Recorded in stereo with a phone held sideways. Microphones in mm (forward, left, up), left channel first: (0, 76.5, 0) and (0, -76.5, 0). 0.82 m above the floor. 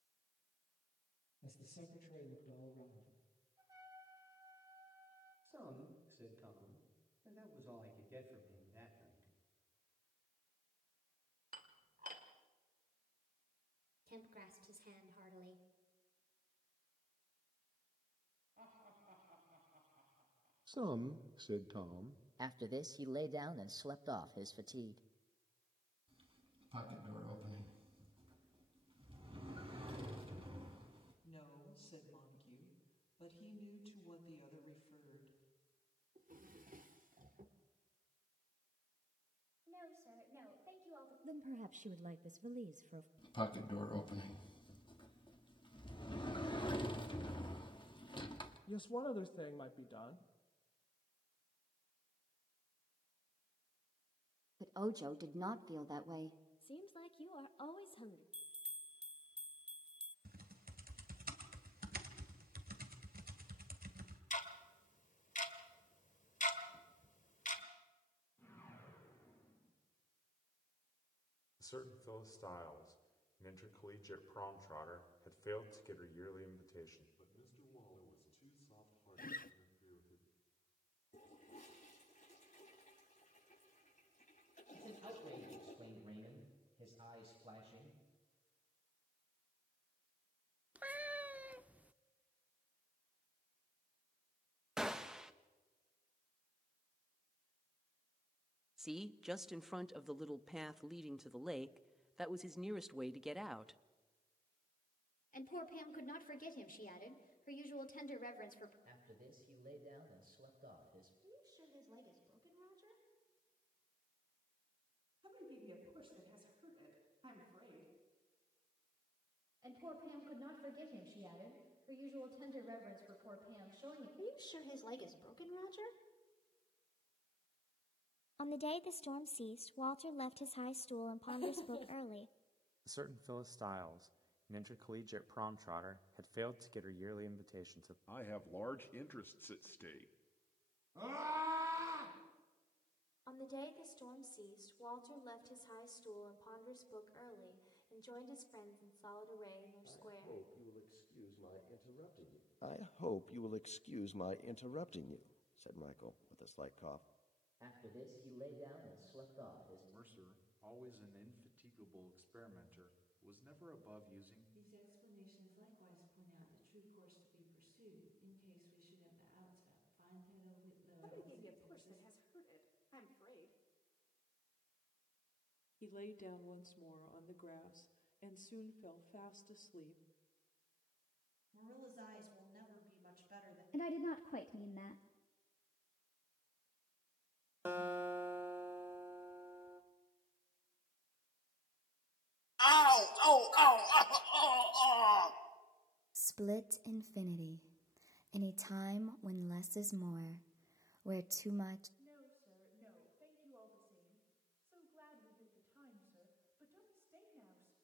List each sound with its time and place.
1.4 s a man speaking: 85° left, 5 m; by 3.2 s 70° left (ahead or behind), 6 m
3.6 s a trumpet: 25° right (ahead or behind), 3.5 m
5.5 s a man speaking: 15° right (ahead or behind), 7 m
11.5 s dishes clattering: 65° right (ahead or behind), 2 m
14.1 s a woman speaking: 80° right, 3 m
18.6 s laughter: 70° right (ahead or behind), 6 m
20.7 s a man speaking: 30° right (ahead or behind), 0.9 m
22.4 s a man speaking: 25° right (ahead or behind), 0.6 m
26.1 s a sliding door: 35° right (ahead or behind), 3.5 m
31.2 s a woman speaking: 40° left (ahead or behind), 6.5 m
36.1 s a drawer: 60° right (ahead or behind), 1.5 m
39.7 s a woman speaking: 15° right (ahead or behind), 7 m
41.2 s a woman speaking: 55° right (ahead or behind), 0.8 m
43.2 s a sliding door: 30° left (ahead or behind), 1.5 m
48.7 s a woman speaking: 30° left (ahead or behind), 0.9 m
54.6 s a woman speaking: 25° right (ahead or behind), 1.1 m
56.6 s a woman speaking: 35° left (ahead or behind), 1.2 m
58.3 s a bell: 5° right (ahead or behind), 0.6 m
60.2 s typing on a keyboard: 75° right (ahead or behind), 1.8 m
64.3 s ticking: 55° left (ahead or behind), 1.6 m
68.4 s a whoosh: 15° left (ahead or behind), 5.5 m
71.6 s a man speaking: 25° left (ahead or behind), 2.5 m
77.2 s a man speaking: 45° left (ahead or behind), 7 m
79.2 s a guitar: 65° left (ahead or behind), 0.5 m
81.1 s a toilet flushing: 55° left (ahead or behind), 7 m
84.7 s a man speaking: 40° right (ahead or behind), 4 m
90.8 s a cat meowing: 10° right (ahead or behind), 0.5 m
94.8 s a gunshot: 5° right (ahead or behind), 1.0 m
98.8 s a woman speaking: 5° right (ahead or behind), 0.8 m
105.3 s a woman speaking: 65° left (ahead or behind), 2.5 m
108.8 s a man speaking: 70° right (ahead or behind), 3.5 m
111.2 s a woman speaking: 25° right (ahead or behind), 3.5 m
115.2 s a woman speaking: 35° right (ahead or behind), 8 m
119.6 s a woman speaking: 25° right (ahead or behind), 4 m
124.2 s a woman speaking: 25° left (ahead or behind), 2.5 m
128.4 s a woman speaking: 40° left (ahead or behind), 0.5 m
131.3 s laughter: 35° left (ahead or behind), 0.8 m
132.9 s a man speaking: 25° right (ahead or behind), 0.6 m
138.1 s a man speaking: 15° left (ahead or behind), 1.2 m
140.9 s a scream: 20° right (ahead or behind), 6.5 m
143.3 s a woman speaking: 25° left (ahead or behind), 3 m
149.8 s a man speaking: 70° left (ahead or behind), 2 m
152.6 s a man speaking: 45° left (ahead or behind), 0.6 m
157.6 s a man speaking: 20° right (ahead or behind), 4 m
159.9 s a man speaking: 10° right (ahead or behind), 2.5 m
164.5 s a woman speaking: 80° right, 9 m
171.0 s a woman speaking: 30° left (ahead or behind), 3 m
175.8 s a woman speaking: 55° left (ahead or behind), 1.7 m
181.5 s a woman speaking: 80° right, 6 m
183.7 s a woman speaking: 55° left (ahead or behind), 1.0 m
187.7 s a guitar: 15° right (ahead or behind), 2 m
192.6 s a shout: 30° left (ahead or behind), 1.1 m
196.2 s a woman speaking: 20° right (ahead or behind), 0.5 m
202.0 s a woman speaking: 15° right (ahead or behind), 5 m